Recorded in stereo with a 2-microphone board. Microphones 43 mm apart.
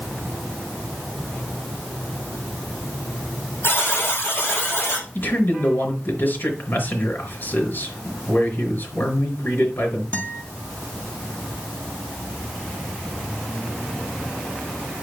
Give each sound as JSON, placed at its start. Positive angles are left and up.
{"t": 3.6, "sound": "a buzzer", "side_deg": 85, "distance_m": 6.5}
{"t": 5.2, "sound": "a man speaking", "side_deg": 55, "distance_m": 4.0}
{"t": 10.1, "sound": "a guitar", "side_deg": 45, "distance_m": 1.9}